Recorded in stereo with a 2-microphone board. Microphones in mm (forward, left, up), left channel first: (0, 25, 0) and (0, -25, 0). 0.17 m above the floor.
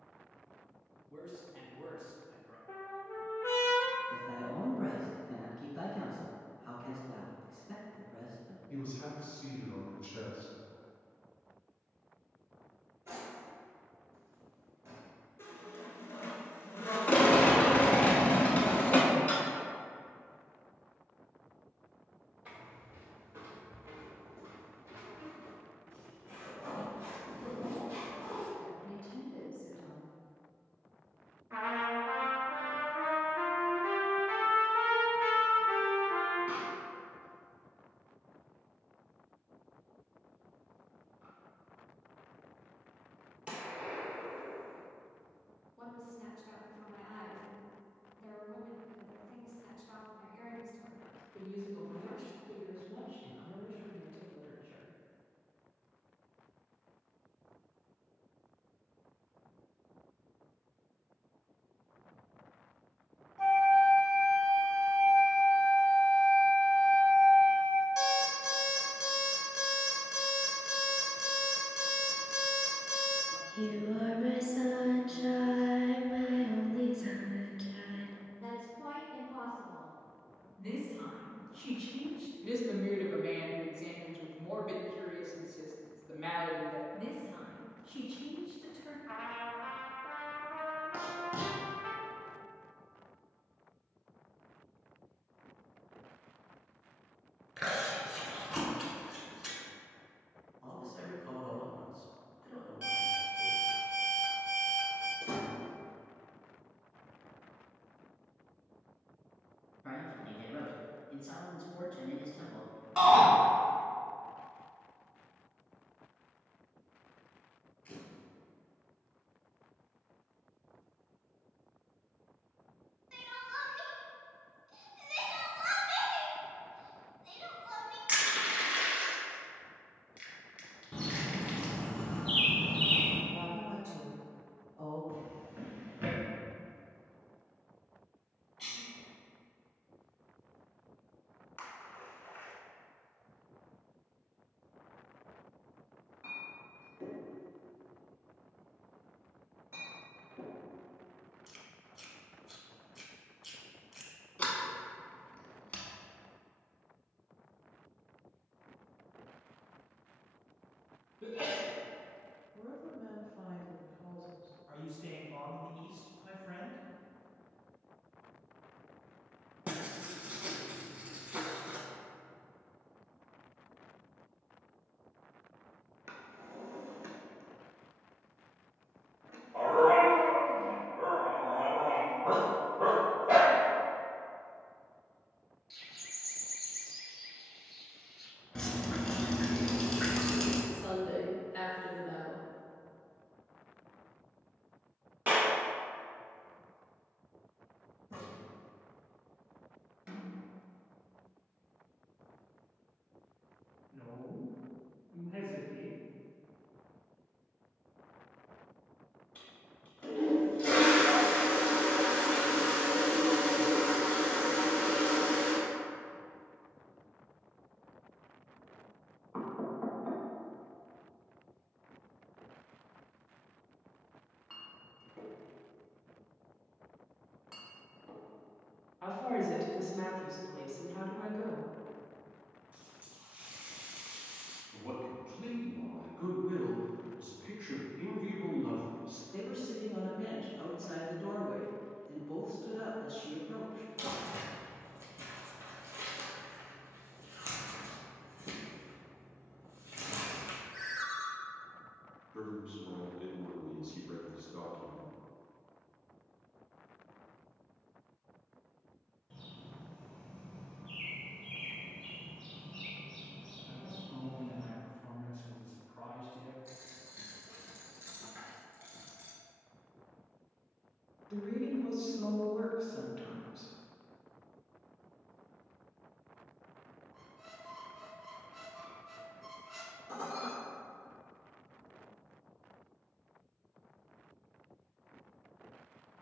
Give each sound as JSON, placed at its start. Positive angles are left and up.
{"t": 1.1, "sound": "a man speaking", "side_deg": -15, "distance_m": 1.1}
{"t": 2.7, "sound": "a trumpet", "side_deg": 70, "distance_m": 0.8}
{"t": 4.1, "sound": "a man speaking", "side_deg": 0, "distance_m": 1.8}
{"t": 8.7, "sound": "a man speaking", "side_deg": 30, "distance_m": 1.2}
{"t": 13.1, "sound": "cutlery clinking", "side_deg": -65, "distance_m": 1.9}
{"t": 15.4, "sound": "a squeak", "side_deg": 60, "distance_m": 0.7}
{"t": 17.1, "sound": "a rattle", "side_deg": 35, "distance_m": 0.7}
{"t": 22.4, "sound": "footsteps", "side_deg": -30, "distance_m": 1.3}
{"t": 25.9, "sound": "a zipper", "side_deg": -60, "distance_m": 2.0}
{"t": 28.6, "sound": "a woman speaking", "side_deg": 30, "distance_m": 1.8}
{"t": 31.5, "sound": "a trumpet", "side_deg": -65, "distance_m": 1.4}
{"t": 36.5, "sound": "a pop", "side_deg": -40, "distance_m": 0.6}
{"t": 43.5, "sound": "a gunshot", "side_deg": -25, "distance_m": 1.3}
{"t": 45.8, "sound": "a woman speaking", "side_deg": 5, "distance_m": 1.3}
{"t": 51.3, "sound": "a woman speaking", "side_deg": -40, "distance_m": 1.9}
{"t": 63.4, "sound": "a flute", "side_deg": -10, "distance_m": 0.8}
{"t": 68.0, "sound": "an alarm clock", "side_deg": -5, "distance_m": 1.2}
{"t": 73.3, "sound": "singing", "side_deg": -10, "distance_m": 0.5}
{"t": 78.4, "sound": "a woman speaking", "side_deg": -40, "distance_m": 1.7}
{"t": 80.6, "sound": "a woman speaking", "side_deg": 5, "distance_m": 1.0}
{"t": 82.4, "sound": "a woman speaking", "side_deg": -15, "distance_m": 1.1}
{"t": 86.9, "sound": "a woman speaking", "side_deg": -15, "distance_m": 1.0}
{"t": 89.1, "sound": "a trumpet", "side_deg": -15, "distance_m": 0.8}
{"t": 90.9, "sound": "writing", "side_deg": -50, "distance_m": 0.9}
{"t": 97.6, "sound": "chewing", "side_deg": -5, "distance_m": 1.0}
{"t": 100.6, "sound": "a man speaking", "side_deg": -10, "distance_m": 1.5}
{"t": 102.8, "sound": "an alarm clock", "side_deg": -25, "distance_m": 1.3}
{"t": 105.2, "sound": "a door slam", "side_deg": -55, "distance_m": 1.8}
{"t": 109.8, "sound": "a man speaking", "side_deg": 20, "distance_m": 1.4}
{"t": 113.0, "sound": "a shout", "side_deg": -15, "distance_m": 1.5}
{"t": 117.8, "sound": "a camera shutter", "side_deg": 30, "distance_m": 0.5}
{"t": 123.1, "sound": "crying", "side_deg": -15, "distance_m": 0.8}
{"t": 128.1, "sound": "crushing", "side_deg": -30, "distance_m": 1.0}
{"t": 130.9, "sound": "a bird", "side_deg": 20, "distance_m": 0.7}
{"t": 133.3, "sound": "a woman speaking", "side_deg": -45, "distance_m": 1.9}
{"t": 135.1, "sound": "a drawer", "side_deg": -50, "distance_m": 1.2}
{"t": 138.6, "sound": "a cough", "side_deg": 0, "distance_m": 1.2}
{"t": 141.6, "sound": "a splash", "side_deg": 45, "distance_m": 0.9}
{"t": 146.2, "sound": "a clink", "side_deg": -60, "distance_m": 1.7}
{"t": 151.5, "sound": "chewing", "side_deg": 0, "distance_m": 0.6}
{"t": 154.4, "sound": "a sliding door", "side_deg": 30, "distance_m": 0.8}
{"t": 161.2, "sound": "a sneeze", "side_deg": -35, "distance_m": 1.2}
{"t": 162.5, "sound": "a woman speaking", "side_deg": -35, "distance_m": 1.4}
{"t": 164.7, "sound": "a man speaking", "side_deg": -15, "distance_m": 1.6}
{"t": 169.7, "sound": "writing", "side_deg": -35, "distance_m": 0.6}
{"t": 176.1, "sound": "a drawer", "side_deg": -75, "distance_m": 0.6}
{"t": 179.5, "sound": "a dog barking", "side_deg": -35, "distance_m": 1.7}
{"t": 185.7, "sound": "a bird", "side_deg": 0, "distance_m": 0.5}
{"t": 188.6, "sound": "dripping", "side_deg": 15, "distance_m": 0.6}
{"t": 190.7, "sound": "a woman speaking", "side_deg": 20, "distance_m": 1.5}
{"t": 195.3, "sound": "a clap", "side_deg": -40, "distance_m": 1.5}
{"t": 198.1, "sound": "a crack", "side_deg": -65, "distance_m": 2.0}
{"t": 200.1, "sound": "a snare drum", "side_deg": -25, "distance_m": 1.9}
{"t": 203.9, "sound": "a woman speaking", "side_deg": -40, "distance_m": 1.6}
{"t": 209.3, "sound": "a toilet flushing", "side_deg": 25, "distance_m": 1.4}
{"t": 219.3, "sound": "knocking", "side_deg": -30, "distance_m": 1.1}
{"t": 224.2, "sound": "a clink", "side_deg": -10, "distance_m": 0.6}
{"t": 229.0, "sound": "a woman speaking", "side_deg": -5, "distance_m": 1.1}
{"t": 232.7, "sound": "a running tap", "side_deg": -30, "distance_m": 0.8}
{"t": 234.7, "sound": "a man speaking", "side_deg": -25, "distance_m": 1.4}
{"t": 239.3, "sound": "a woman speaking", "side_deg": 10, "distance_m": 1.1}
{"t": 244.0, "sound": "crumpling", "side_deg": -75, "distance_m": 0.9}
{"t": 250.7, "sound": "a ringtone", "side_deg": 5, "distance_m": 0.7}
{"t": 252.3, "sound": "a man speaking", "side_deg": -20, "distance_m": 1.3}
{"t": 259.3, "sound": "a bird", "side_deg": 10, "distance_m": 0.9}
{"t": 263.7, "sound": "a man speaking", "side_deg": 15, "distance_m": 1.5}
{"t": 266.6, "sound": "a dropped coin", "side_deg": -55, "distance_m": 1.1}
{"t": 271.3, "sound": "a woman speaking", "side_deg": -10, "distance_m": 1.3}
{"t": 277.1, "sound": "a squeak", "side_deg": -5, "distance_m": 0.5}
{"t": 280.1, "sound": "dishes clattering", "side_deg": -60, "distance_m": 1.8}